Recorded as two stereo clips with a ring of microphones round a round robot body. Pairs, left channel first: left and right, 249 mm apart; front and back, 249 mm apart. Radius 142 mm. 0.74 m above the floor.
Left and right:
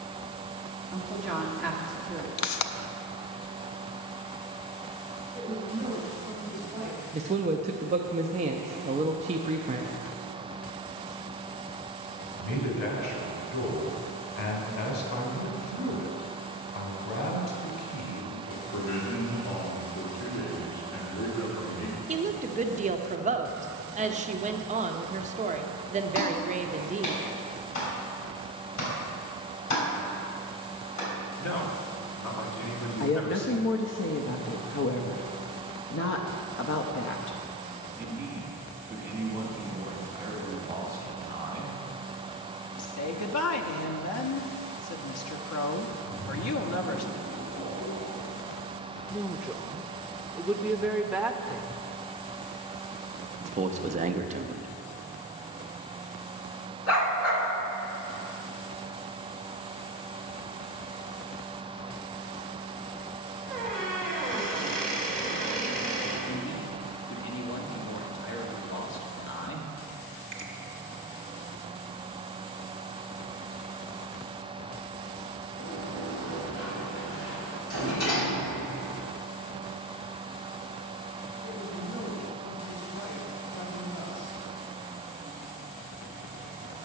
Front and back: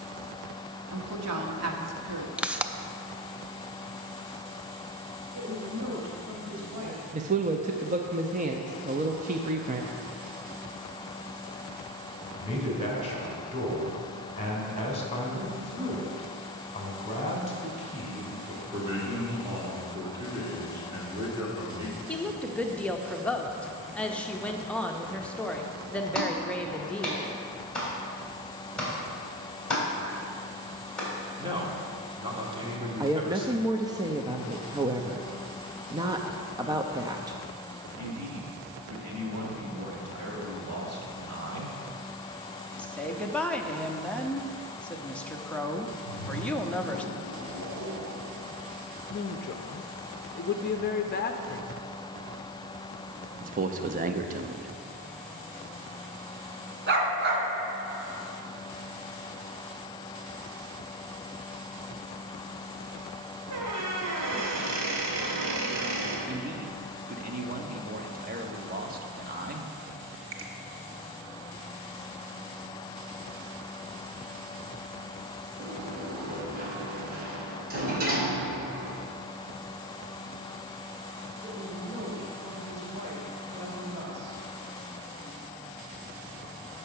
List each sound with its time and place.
0.9 s a woman speaking: straight behind, 1.3 m
2.4 s a pop: 95° left, 0.6 m
5.3 s a woman speaking: straight behind, 2.5 m
7.1 s a man speaking: 140° right, 0.5 m
12.4 s a man speaking: 65° left, 2.5 m
18.3 s a man speaking: 105° left, 2.5 m
22.1 s a woman speaking: 80° right, 0.7 m
26.1 s a clap: 85° left, 3.5 m
31.4 s a man speaking: 110° left, 2.0 m
33.0 s a woman speaking: 110° left, 0.6 m
38.0 s a man speaking: 170° right, 2 m
42.8 s a woman speaking: 85° left, 1.0 m
46.0 s a splash: 155° left, 3.5 m
49.1 s a woman speaking: 5° right, 0.6 m
53.4 s a man speaking: 140° right, 0.5 m
56.9 s a dog barking: 135° left, 2.5 m
63.5 s a squeak: straight behind, 2 m
66.3 s a man speaking: 130° left, 1.2 m
70.3 s a finger snap: 145° right, 1.4 m
75.6 s a sliding door: 130° left, 2.5 m
81.4 s a woman speaking: 120° left, 4 m